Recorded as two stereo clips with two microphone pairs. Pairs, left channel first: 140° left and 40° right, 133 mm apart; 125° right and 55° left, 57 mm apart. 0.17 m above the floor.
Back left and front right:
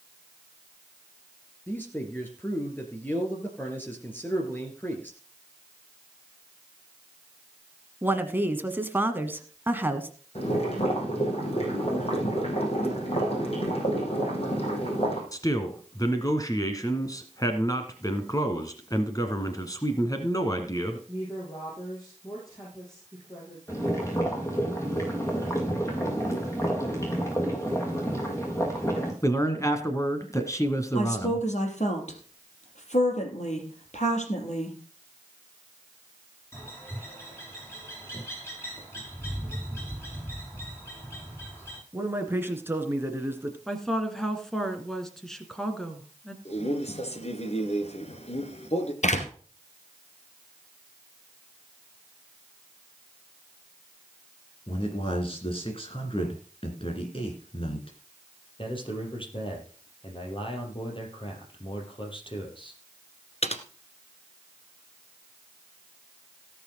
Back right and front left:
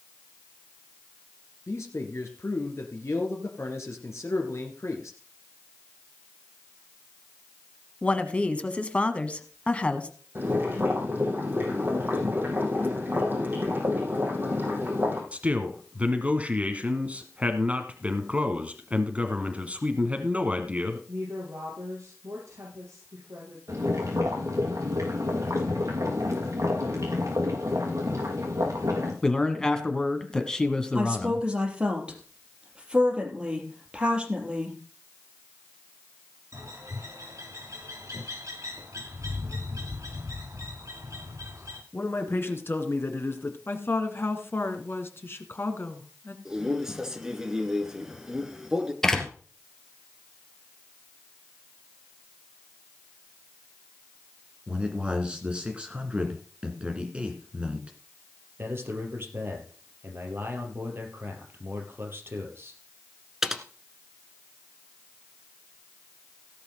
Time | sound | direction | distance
1.7 | a man speaking | 145° right | 2.5 m
8.0 | a woman speaking | 95° right | 1.2 m
10.3 | boiling | 105° left | 5 m
15.3 | a man speaking | 100° left | 1.4 m
21.1 | a woman speaking | 85° left | 6.5 m
23.7 | boiling | 75° left | 5 m
29.2 | a man speaking | 175° left | 1.6 m
30.9 | a woman speaking | 125° left | 4 m
36.5 | a bird | 70° left | 6 m
41.9 | a man speaking | 105° right | 2 m
43.7 | a woman speaking | 135° right | 1.8 m
46.5 | a man speaking | 135° left | 2 m
49.0 | a door slam | 155° left | 2.5 m
54.7 | a man speaking | 120° left | 2 m
58.6 | a man speaking | 95° left | 4 m
63.4 | typing on a keyboard | 135° left | 1.2 m